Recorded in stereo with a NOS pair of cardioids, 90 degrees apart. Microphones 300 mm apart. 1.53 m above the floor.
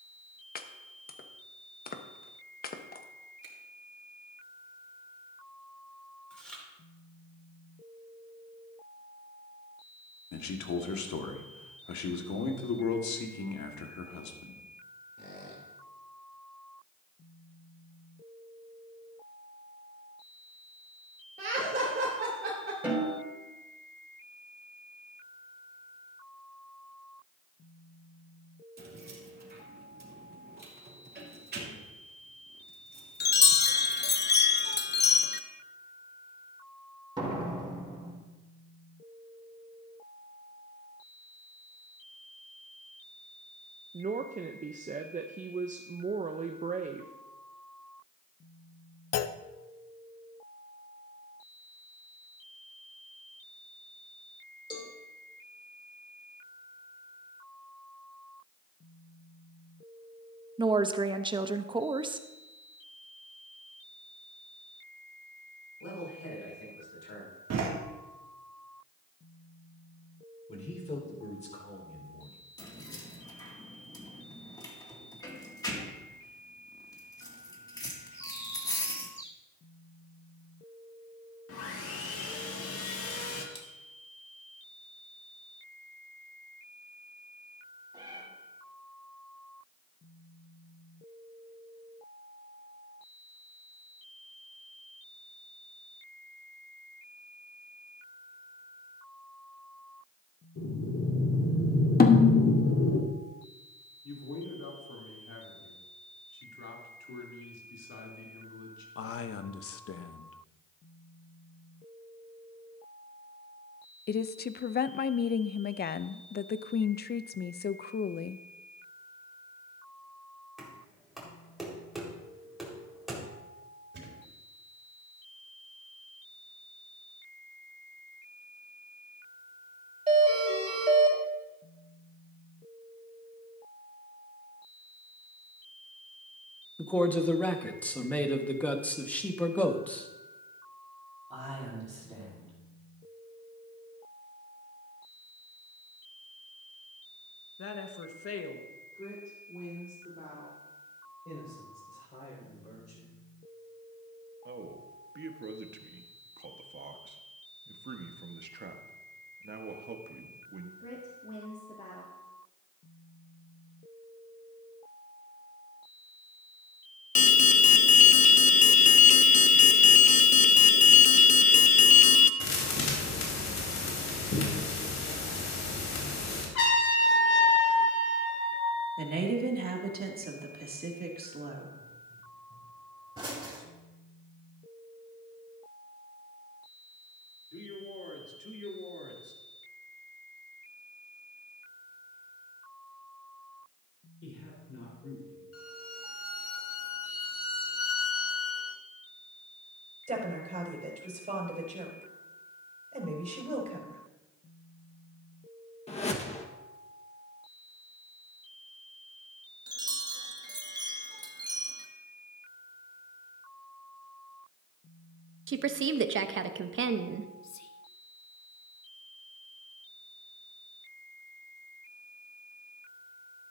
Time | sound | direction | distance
0.6 | chopping | 30° left | 1.1 m
3.4 | a finger snap | 40° right | 3.5 m
6.3 | chewing | 5° left | 5 m
10.3 | a man speaking | 65° left | 1.8 m
15.2 | a squeak | 35° left | 3 m
21.4 | laughter | 30° right | 3 m
22.8 | a snare drum | 5° right | 6 m
28.8 | keys jangling | 35° right | 3 m
33.2 | a chime | 35° left | 0.7 m
37.2 | a door slam | 15° right | 4.5 m
43.9 | a woman speaking | 25° right | 0.7 m
49.1 | a clunk | 55° left | 0.6 m
54.7 | a cowbell | 15° left | 3 m
60.6 | a woman speaking | 15° right | 0.8 m
65.8 | a man speaking | 60° left | 6 m
67.5 | a door slam | 60° right | 2.5 m
70.5 | a man speaking | 20° left | 4.5 m
72.6 | keys jangling | 15° left | 2 m
78.1 | a bird | 5° right | 2 m
81.5 | sawing | 50° left | 2.0 m
83.5 | a splash | 20° left | 2.5 m
87.9 | a cat meowing | 15° right | 5 m
100.5 | breathing | 60° left | 3.5 m
102.0 | a snare drum | 30° left | 1.2 m
104.0 | a man speaking | 60° left | 3 m
109.0 | a man speaking | 50° left | 1.0 m
114.1 | a woman speaking | 35° left | 0.5 m
120.6 | knocking | straight ahead | 4.5 m
123.9 | a thud | 40° right | 4 m
130.1 | a doorbell | 20° right | 5 m
136.8 | a man speaking | 5° left | 1.4 m
141.3 | a man speaking | 10° right | 5 m
147.6 | a woman speaking | 50° left | 1.5 m
148.9 | a woman speaking | 20° left | 3.5 m
151.2 | a man speaking | 25° left | 5.5 m
154.4 | a man speaking | 35° right | 1.3 m
160.8 | a woman speaking | 25° left | 1.9 m
167.2 | an alarm | 25° left | 0.6 m
172.4 | a thud | 70° left | 3.5 m
176.6 | a trumpet | 65° left | 5 m
179.0 | a woman speaking | 30° right | 2.5 m
181.8 | a pop | 15° right | 5.5 m
187.5 | a man speaking | 35° left | 3 m
194.2 | a man speaking | 45° left | 4 m
195.5 | a violin | 45° left | 3 m
200.1 | a woman speaking | 25° right | 5 m
205.9 | a whoosh | 20° left | 1.4 m
209.7 | a chime | 15° right | 1.1 m
215.5 | a woman speaking | 40° right | 0.9 m
217.4 | whispering | 65° left | 1.0 m